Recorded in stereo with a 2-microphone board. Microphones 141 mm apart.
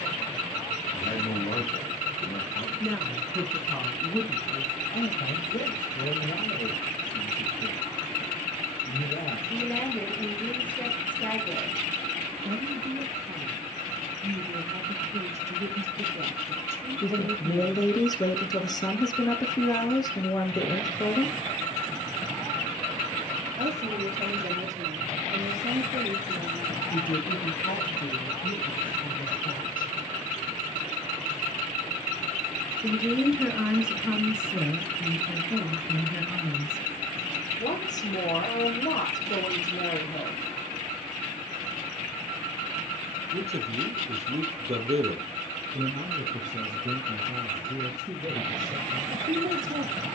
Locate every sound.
0.9 s a man speaking: 60° left (ahead or behind), 6 m; by 2.7 s 65° left (ahead or behind), 6 m
2.8 s a woman speaking: 5° left (ahead or behind), 1.5 m
4.9 s a man speaking: 70° left (ahead or behind), 4.5 m
9.5 s a woman speaking: 10° left (ahead or behind), 2.5 m
12.4 s a woman speaking: 55° right (ahead or behind), 2.5 m
17.0 s a woman speaking: 30° left (ahead or behind), 1.9 m
23.6 s a woman speaking: 70° right (ahead or behind), 4.5 m
26.9 s a woman speaking: 80° left, 6 m
32.8 s a woman speaking: 5° right (ahead or behind), 1.9 m
37.6 s a woman speaking: 60° left (ahead or behind), 3.5 m
43.3 s a man speaking: 50° right (ahead or behind), 2 m
45.7 s a man speaking: 25° right (ahead or behind), 3 m
49.1 s a woman speaking: 75° right (ahead or behind), 3.5 m